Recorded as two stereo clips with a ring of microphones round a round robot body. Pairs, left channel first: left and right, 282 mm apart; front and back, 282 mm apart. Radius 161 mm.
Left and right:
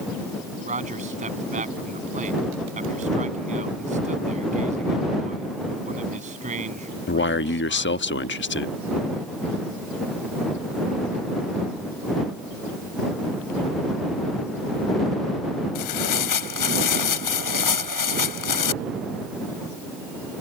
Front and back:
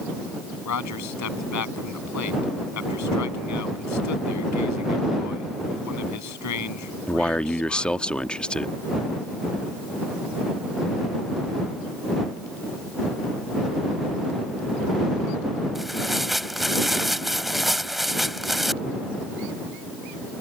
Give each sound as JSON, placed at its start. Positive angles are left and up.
{"t": 0.7, "sound": "a man speaking", "azimuth_deg": -20}
{"t": 7.1, "sound": "a man speaking", "azimuth_deg": 85}
{"t": 15.8, "sound": "tearing paper", "azimuth_deg": 90}